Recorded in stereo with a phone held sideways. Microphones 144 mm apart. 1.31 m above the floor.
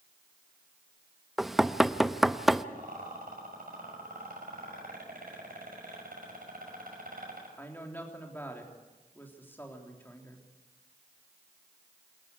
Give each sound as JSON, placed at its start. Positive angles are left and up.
{"t": 1.4, "sound": "knocking", "side_deg": 0, "distance_m": 0.6}
{"t": 2.8, "sound": "a rattle", "side_deg": -80, "distance_m": 6.0}
{"t": 7.6, "sound": "a woman speaking", "side_deg": 15, "distance_m": 3.5}